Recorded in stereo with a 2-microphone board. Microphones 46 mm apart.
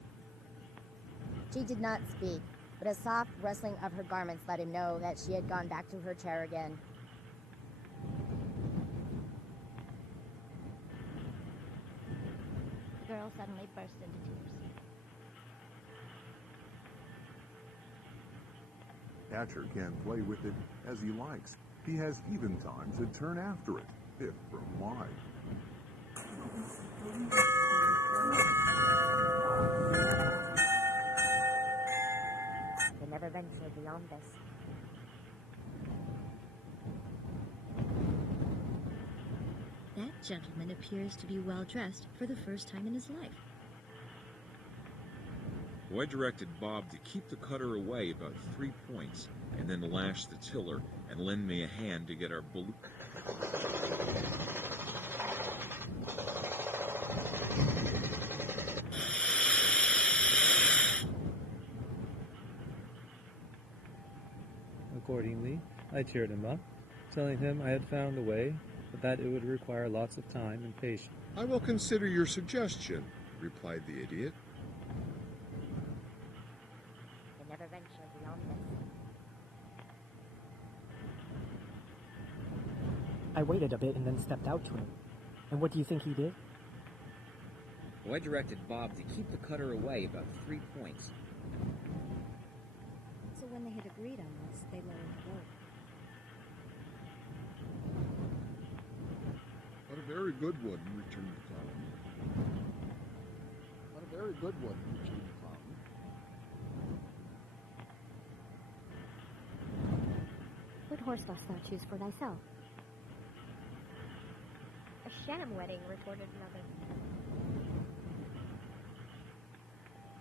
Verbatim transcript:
She did not speak, but a soft rustling of her garments let him know that she had gone back to her chair again. The girl suddenly burst into tears. Hatcher can play with it as he likes. He has even time to turn after it, if from wide. They never venture beyond this. That gentleman appears to be well dressed for the first time in his life. Well, I directed Bob to keep the cutter away about three points, and then lash the tiller and lend me a hand to get our balloon. Accordingly, I cheered him up, telling him I had found a way, but that it would require lots of time and patience. I will consider your suggestion, replied the idiot. I never venture beyond this. I waited a bit and then stepped out to him. And what do you think he did? Well, I directed Bob to keep the cutter away about three points. So when they had agreed on this, they lowered the boat. What a very good one, returned the clown. What a very good one, returned the clown. What horse dost thou choose for thyself? A sham wedding, retorted another.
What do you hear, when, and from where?
1.5 s a woman speaking: 10° right (ahead or behind)
13.0 s a woman speaking: 30° right (ahead or behind)
19.3 s a man speaking: 50° right (ahead or behind)
26.2 s a chime: 75° right (ahead or behind)
33.0 s a woman speaking: 80° right
40.0 s a woman speaking: 20° right (ahead or behind)
45.9 s a man speaking: 15° right (ahead or behind)
52.8 s a drill: 50° right (ahead or behind)
58.9 s a hiss: 25° left (ahead or behind)
64.9 s a man speaking: 45° right (ahead or behind)
71.4 s a man speaking: centre (ahead or behind)
77.4 s a woman speaking: 10° right (ahead or behind)
83.3 s a man speaking: 45° right (ahead or behind)
88.0 s a man speaking: 40° right (ahead or behind)
93.3 s a woman speaking: 20° left (ahead or behind)
99.9 s a man speaking: 20° left (ahead or behind)
103.9 s a man speaking: 25° left (ahead or behind)
110.9 s a woman speaking: 45° right (ahead or behind)
115.0 s a woman speaking: 50° right (ahead or behind)